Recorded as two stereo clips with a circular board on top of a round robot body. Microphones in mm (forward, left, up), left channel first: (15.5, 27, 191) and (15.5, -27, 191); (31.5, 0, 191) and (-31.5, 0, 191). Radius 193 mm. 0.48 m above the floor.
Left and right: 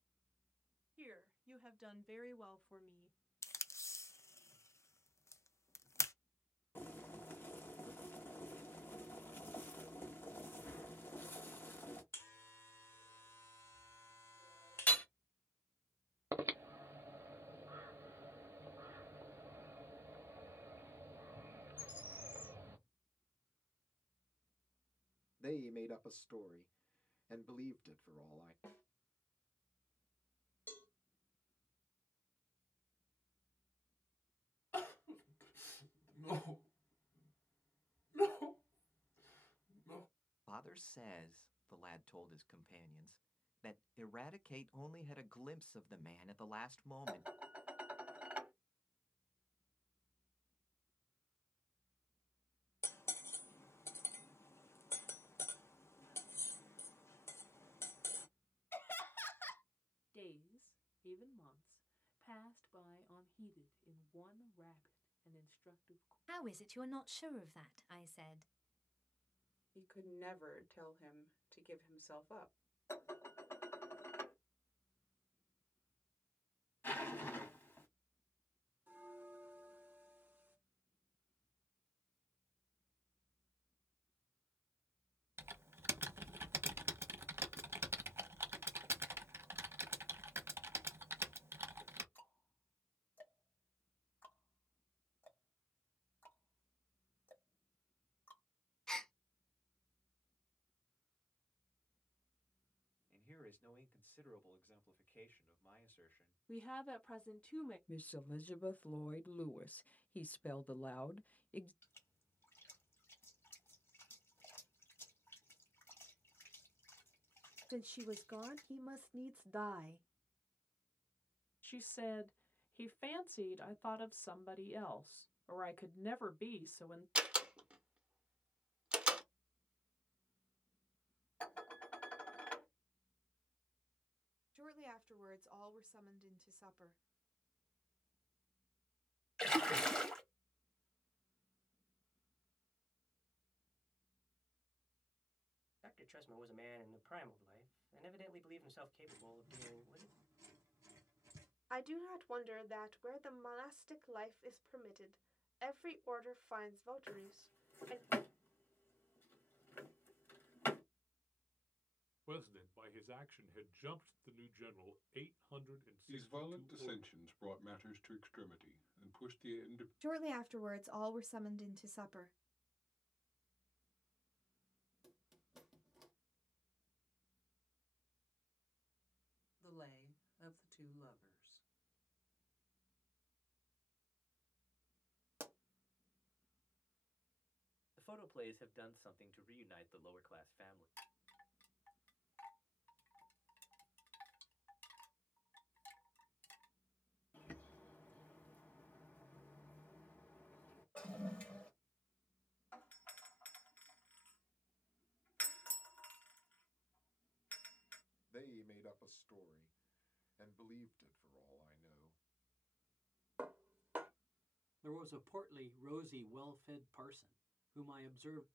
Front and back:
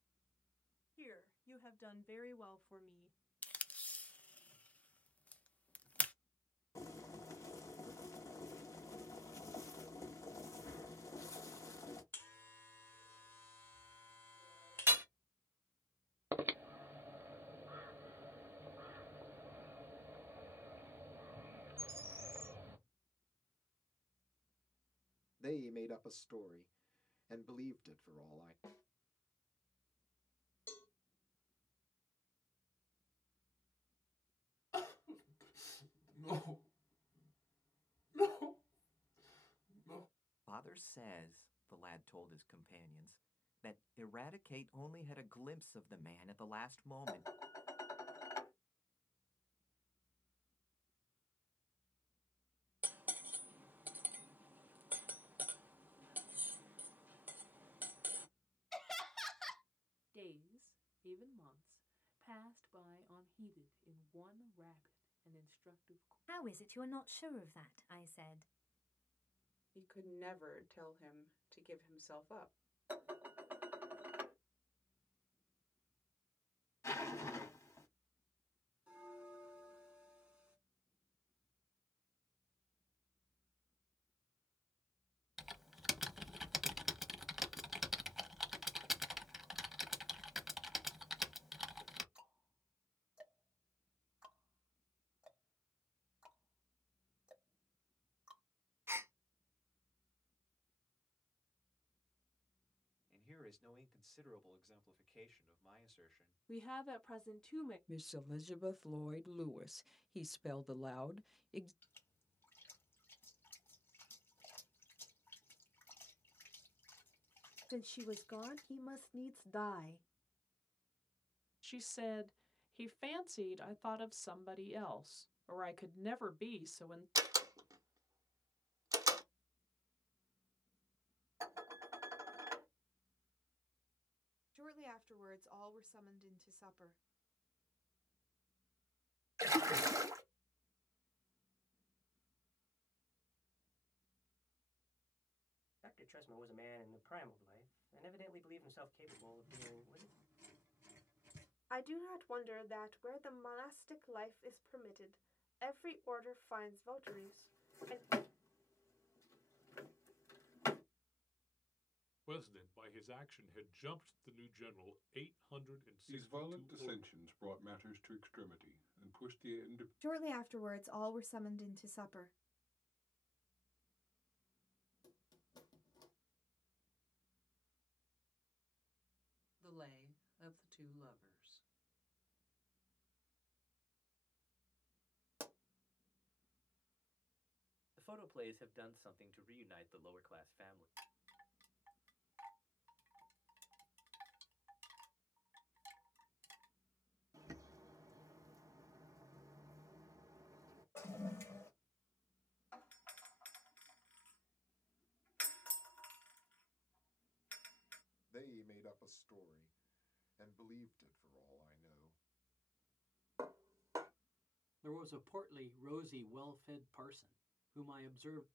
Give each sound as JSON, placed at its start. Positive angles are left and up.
{"t": 1.0, "sound": "a woman speaking", "azimuth_deg": -40, "distance_m": 1.1}
{"t": 3.4, "sound": "tape being pulled", "azimuth_deg": 65, "distance_m": 0.5}
{"t": 6.8, "sound": "boiling", "azimuth_deg": 40, "distance_m": 0.9}
{"t": 12.1, "sound": "a buzzer", "azimuth_deg": 55, "distance_m": 1.3}
{"t": 14.9, "sound": "hammering", "azimuth_deg": 140, "distance_m": 1.5}
{"t": 16.3, "sound": "breathing", "azimuth_deg": -125, "distance_m": 0.7}
{"t": 21.8, "sound": "a bird", "azimuth_deg": -140, "distance_m": 1.6}
{"t": 25.4, "sound": "a man speaking", "azimuth_deg": 70, "distance_m": 1.3}
{"t": 28.6, "sound": "a snare drum", "azimuth_deg": 40, "distance_m": 0.9}
{"t": 30.7, "sound": "a cowbell", "azimuth_deg": 50, "distance_m": 1.7}
{"t": 34.7, "sound": "crying", "azimuth_deg": 40, "distance_m": 1.3}
{"t": 40.5, "sound": "a man speaking", "azimuth_deg": 35, "distance_m": 0.7}
{"t": 47.1, "sound": "dishes clattering", "azimuth_deg": -30, "distance_m": 1.3}
{"t": 52.8, "sound": "cutlery clinking", "azimuth_deg": 120, "distance_m": 0.6}
{"t": 58.7, "sound": "laughter", "azimuth_deg": 80, "distance_m": 0.8}
{"t": 60.1, "sound": "a woman speaking", "azimuth_deg": 130, "distance_m": 1.1}
{"t": 66.3, "sound": "a woman speaking", "azimuth_deg": -5, "distance_m": 0.7}
{"t": 69.8, "sound": "a woman speaking", "azimuth_deg": 50, "distance_m": 1.6}
{"t": 72.9, "sound": "dishes clattering", "azimuth_deg": 120, "distance_m": 1.0}
{"t": 76.8, "sound": "a zipper", "azimuth_deg": 40, "distance_m": 1.3}
{"t": 78.9, "sound": "a bell", "azimuth_deg": -120, "distance_m": 1.4}
{"t": 85.4, "sound": "typing on a keyboard", "azimuth_deg": -95, "distance_m": 1.0}
{"t": 92.2, "sound": "ticking", "azimuth_deg": 115, "distance_m": 1.6}
{"t": 98.9, "sound": "a gasp", "azimuth_deg": 160, "distance_m": 0.7}
{"t": 103.1, "sound": "a man speaking", "azimuth_deg": 85, "distance_m": 1.5}
{"t": 106.5, "sound": "a woman speaking", "azimuth_deg": 60, "distance_m": 1.3}
{"t": 107.9, "sound": "a woman speaking", "azimuth_deg": 95, "distance_m": 0.7}
{"t": 111.8, "sound": "a splash", "azimuth_deg": 50, "distance_m": 1.6}
{"t": 117.7, "sound": "a woman speaking", "azimuth_deg": -45, "distance_m": 0.8}
{"t": 121.6, "sound": "a woman speaking", "azimuth_deg": 90, "distance_m": 0.8}
{"t": 127.2, "sound": "a door slam", "azimuth_deg": -160, "distance_m": 0.9}
{"t": 131.4, "sound": "dishes clattering", "azimuth_deg": 150, "distance_m": 1.2}
{"t": 134.6, "sound": "a woman speaking", "azimuth_deg": -130, "distance_m": 1.1}
{"t": 139.4, "sound": "a splash", "azimuth_deg": 160, "distance_m": 1.2}
{"t": 145.8, "sound": "a man speaking", "azimuth_deg": -5, "distance_m": 1.5}
{"t": 149.1, "sound": "a squeak", "azimuth_deg": -125, "distance_m": 0.9}
{"t": 151.7, "sound": "a woman speaking", "azimuth_deg": -30, "distance_m": 1.3}
{"t": 157.1, "sound": "a drawer", "azimuth_deg": 40, "distance_m": 1.2}
{"t": 162.3, "sound": "a man speaking", "azimuth_deg": -90, "distance_m": 0.8}
{"t": 166.1, "sound": "a man speaking", "azimuth_deg": 150, "distance_m": 1.3}
{"t": 170.0, "sound": "a woman speaking", "azimuth_deg": -25, "distance_m": 0.8}
{"t": 175.0, "sound": "a squeak", "azimuth_deg": -10, "distance_m": 0.6}
{"t": 179.6, "sound": "a woman speaking", "azimuth_deg": 115, "distance_m": 1.3}
{"t": 185.4, "sound": "a pop", "azimuth_deg": -130, "distance_m": 0.9}
{"t": 188.0, "sound": "a man speaking", "azimuth_deg": 130, "distance_m": 1.1}
{"t": 191.0, "sound": "a chime", "azimuth_deg": 130, "distance_m": 1.7}
{"t": 197.3, "sound": "a bird", "azimuth_deg": 145, "distance_m": 0.7}
{"t": 200.9, "sound": "a toilet flushing", "azimuth_deg": 30, "distance_m": 1.4}
{"t": 202.7, "sound": "a doorbell", "azimuth_deg": 50, "distance_m": 1.3}
{"t": 208.3, "sound": "a man speaking", "azimuth_deg": 40, "distance_m": 1.3}
{"t": 213.4, "sound": "dishes clattering", "azimuth_deg": -150, "distance_m": 1.0}
{"t": 214.8, "sound": "a man speaking", "azimuth_deg": -130, "distance_m": 1.1}